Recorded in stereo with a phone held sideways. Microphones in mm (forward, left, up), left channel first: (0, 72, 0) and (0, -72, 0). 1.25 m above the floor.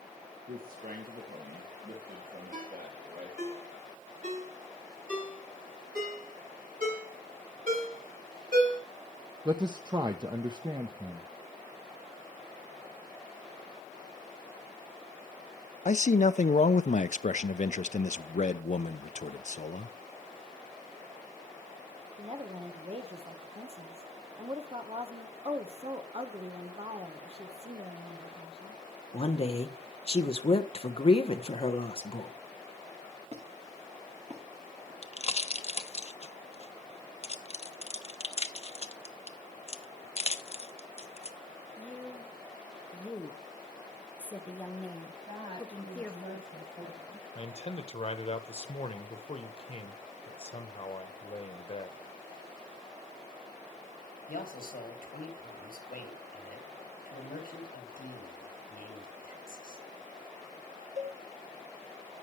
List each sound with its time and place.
0.5 s a man speaking: 75° right (ahead or behind), 1.4 m; by 3.5 s 85° right, 3 m
2.5 s a ringtone: 70° right (ahead or behind), 6 m
9.4 s a man speaking: 30° right (ahead or behind), 0.7 m
15.8 s a man speaking: 55° left (ahead or behind), 0.5 m
22.2 s a woman speaking: 40° right (ahead or behind), 1.2 m
29.1 s a woman speaking: 40° left (ahead or behind), 1.1 m
33.3 s a squeak: 50° right (ahead or behind), 2 m
35.0 s a pop: 45° left (ahead or behind), 0.9 m
41.8 s a woman speaking: 10° left (ahead or behind), 1.2 m
45.2 s a woman speaking: 35° right (ahead or behind), 7.5 m
47.4 s a man speaking: 40° left (ahead or behind), 1.0 m
54.3 s a man speaking: 75° left (ahead or behind), 3 m
61.0 s a cowbell: 55° right (ahead or behind), 2 m